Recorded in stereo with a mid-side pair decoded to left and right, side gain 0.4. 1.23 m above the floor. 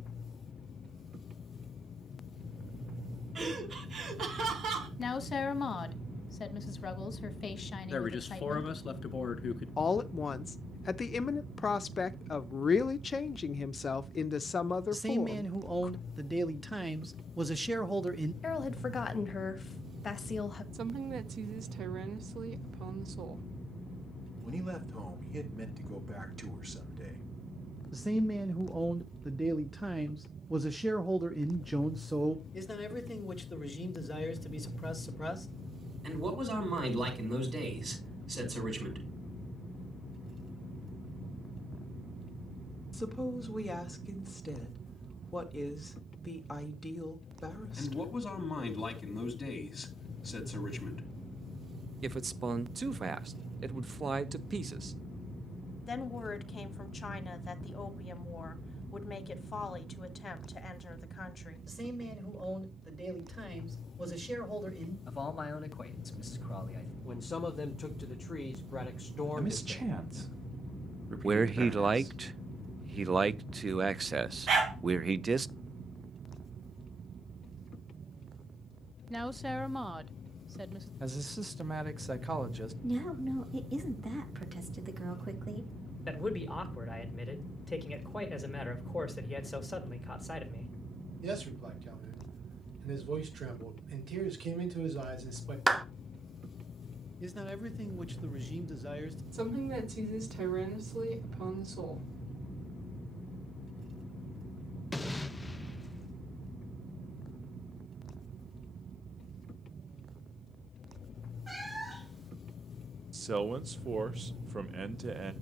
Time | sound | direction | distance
3.4 | laughter | 45° right | 2.5 m
5.0 | a woman speaking | 45° left | 1.3 m
7.9 | a man speaking | 50° left | 1.4 m
9.8 | a woman speaking | 40° left | 0.5 m
14.9 | a man speaking | 10° right | 1.0 m
18.4 | a woman speaking | 40° left | 1.2 m
20.7 | a woman speaking | 65° right | 0.7 m
24.4 | a man speaking | 25° right | 2.5 m
27.9 | a man speaking | 10° right | 0.6 m
32.5 | a man speaking | 15° left | 2.5 m
36.0 | a man speaking | 40° right | 6.5 m
42.9 | a woman speaking | 10° left | 2.5 m
47.8 | a man speaking | 30° left | 2.5 m
52.0 | a man speaking | 45° right | 1.0 m
55.9 | a woman speaking | 35° left | 1.6 m
61.7 | a man speaking | 30° right | 4.5 m
65.1 | a man speaking | 30° left | 2 m
67.0 | a man speaking | 30° left | 1.2 m
69.4 | a man speaking | 40° right | 1.6 m
71.2 | a man speaking | 35° right | 0.5 m
74.5 | a dog barking | 70° right | 3.5 m
79.1 | a woman speaking | 15° right | 0.8 m
81.0 | a man speaking | 25° right | 1.0 m
82.8 | a woman speaking | 35° right | 2.5 m
86.1 | a man speaking | 10° left | 2.5 m
91.2 | a man speaking | 60° right | 5.5 m
95.7 | a clap | 25° right | 0.9 m
97.2 | a man speaking | 5° right | 1.5 m
99.3 | a woman speaking | 70° right | 5 m
104.9 | an explosion | 15° left | 0.7 m
111.5 | a cat meowing | 10° right | 3 m
113.1 | a man speaking | 45° right | 0.8 m